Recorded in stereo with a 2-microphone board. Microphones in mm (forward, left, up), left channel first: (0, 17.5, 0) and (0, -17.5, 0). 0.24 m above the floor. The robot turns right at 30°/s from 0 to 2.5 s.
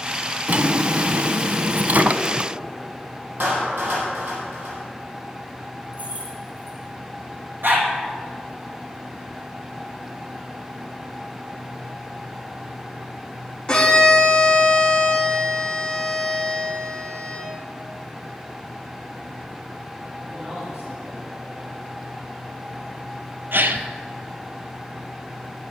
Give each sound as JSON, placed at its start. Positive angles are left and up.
{"t": 0.5, "sound": "a drawer", "azimuth_deg": -105, "distance_m": 0.7}
{"t": 3.4, "sound": "a clap", "side_deg": -65, "distance_m": 5.5}
{"t": 5.9, "sound": "keys jangling", "side_deg": -40, "distance_m": 4.5}
{"t": 7.6, "sound": "a dog barking", "side_deg": -80, "distance_m": 3.0}
{"t": 13.7, "sound": "a violin", "side_deg": 25, "distance_m": 4.5}
{"t": 20.2, "sound": "a man speaking", "side_deg": -70, "distance_m": 5.5}
{"t": 23.5, "sound": "a gasp", "side_deg": -75, "distance_m": 1.0}